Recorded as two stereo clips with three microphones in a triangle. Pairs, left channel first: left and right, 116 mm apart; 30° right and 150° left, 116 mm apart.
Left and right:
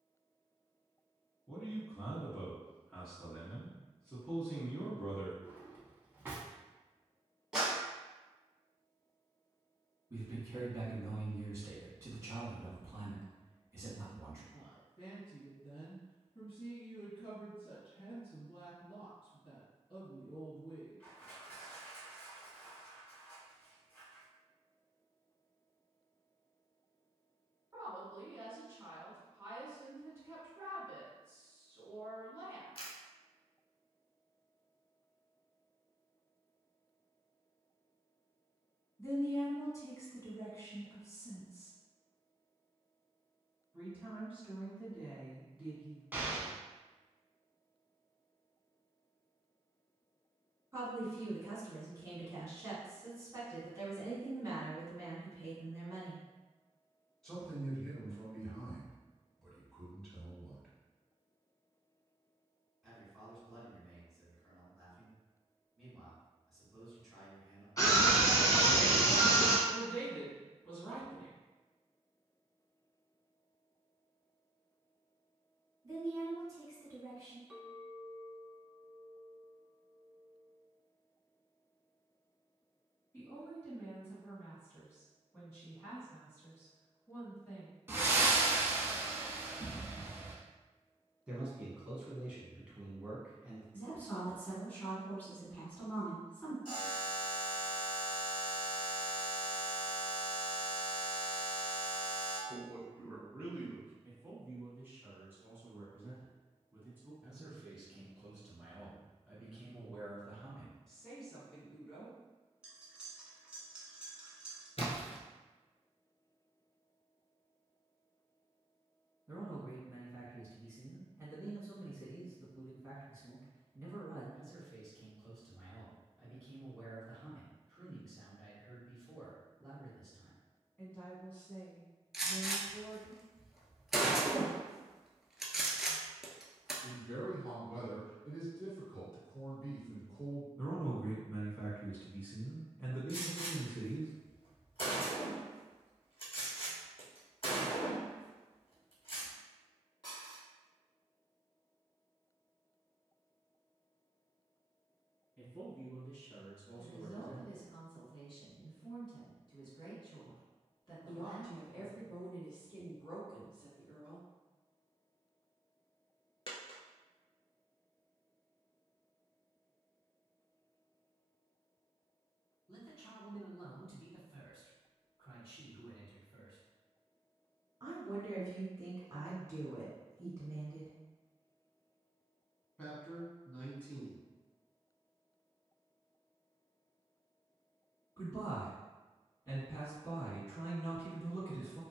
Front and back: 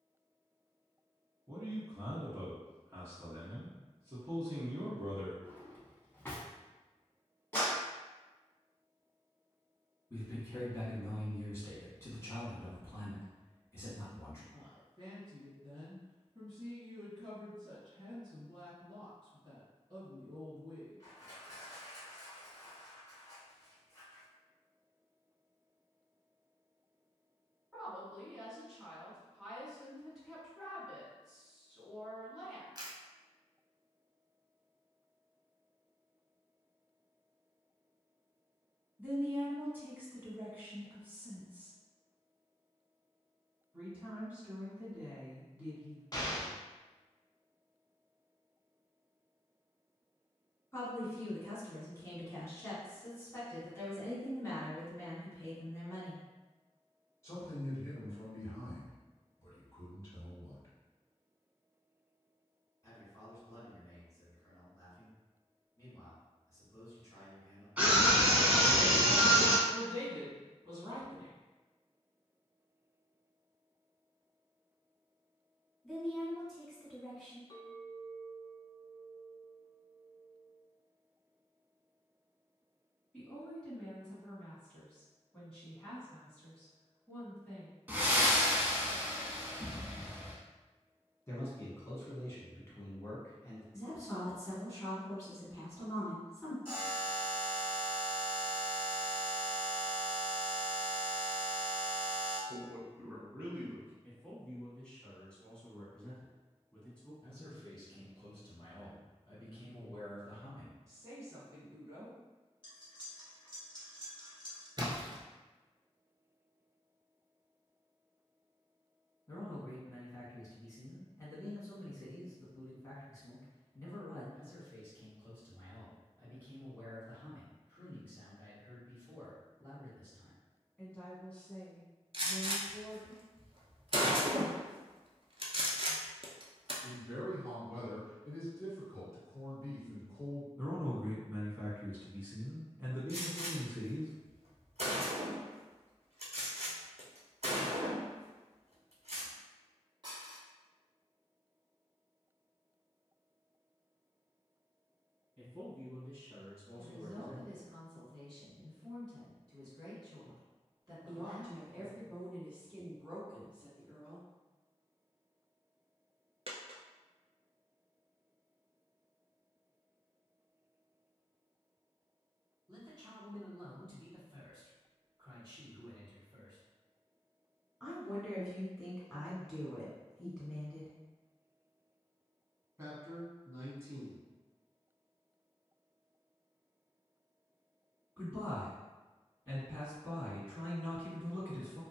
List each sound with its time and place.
1.5 s a man speaking: 165° left, 1.1 m
5.4 s a drawer: 60° right, 0.8 m
7.5 s a clap: 15° right, 1.2 m
10.1 s a man speaking: 65° right, 1.5 m
14.5 s a woman speaking: 110° left, 1.8 m
21.0 s crushing: 15° left, 1.5 m
27.7 s a woman speaking: 130° right, 1.6 m
32.8 s a camera shutter: 105° left, 0.6 m
39.0 s a woman speaking: 100° left, 1.1 m
43.7 s a woman speaking: 150° right, 1.7 m
46.1 s an explosion: 30° right, 0.6 m
50.7 s a woman speaking: 70° right, 1.1 m
57.2 s a man speaking: 5° left, 1.9 m
62.8 s a man speaking: straight ahead, 1.7 m
67.8 s a scream: 85° left, 1.3 m
69.7 s a woman speaking: 155° left, 1.9 m
75.8 s a woman speaking: 115° right, 1.7 m
77.5 s a clink: 5° right, 0.7 m
83.1 s a woman speaking: 45° left, 1.5 m
87.9 s breathing: 145° right, 0.6 m
91.3 s a man speaking: 25° right, 1.0 m
93.7 s a woman speaking: 20° left, 1.9 m
96.7 s a buzzer: 85° left, 1.9 m
102.5 s a man speaking: 150° right, 1.2 m
104.0 s a man speaking: 90° right, 1.0 m
107.2 s a man speaking: 10° right, 1.7 m
110.9 s a woman speaking: 170° left, 1.4 m
112.6 s cutlery clinking: 10° right, 0.8 m
114.8 s a splash: 105° left, 0.6 m
119.3 s a man speaking: 50° right, 1.4 m
124.3 s a man speaking: 10° left, 1.8 m
130.8 s a woman speaking: 30° left, 1.1 m
132.1 s a gunshot: 175° right, 0.6 m
136.8 s a man speaking: 110° left, 1.8 m
140.6 s a man speaking: 125° left, 1.0 m
143.1 s a gunshot: 125° left, 1.3 m
150.0 s dishes clattering: 120° left, 1.3 m
155.4 s a man speaking: 135° left, 1.8 m
156.8 s a woman speaking: 115° left, 1.9 m
161.1 s a woman speaking: 75° left, 1.8 m
166.5 s a dropped coin: 125° left, 0.5 m
172.7 s a man speaking: 110° left, 1.5 m
177.8 s a woman speaking: 120° right, 1.8 m
182.8 s a man speaking: 150° left, 1.0 m
188.2 s a man speaking: 95° left, 1.8 m